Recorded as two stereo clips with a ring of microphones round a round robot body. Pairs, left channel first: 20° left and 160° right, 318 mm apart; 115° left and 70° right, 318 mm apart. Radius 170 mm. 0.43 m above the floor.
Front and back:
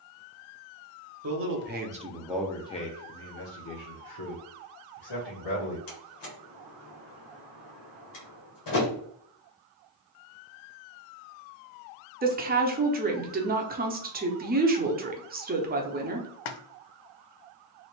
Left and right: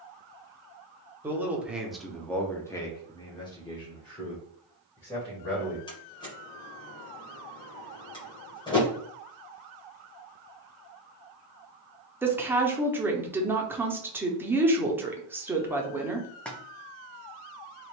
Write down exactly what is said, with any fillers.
So a little pains to the vulgar take in the investigation of truth, accepting readily This casual drink did not constitute the usual drink stood by the winner.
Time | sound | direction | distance
1.2 | a man speaking | 150° right | 1.0 m
5.9 | a door slam | 35° left | 1.4 m
12.2 | a woman speaking | 145° right | 0.8 m
16.4 | a splash | 25° left | 0.6 m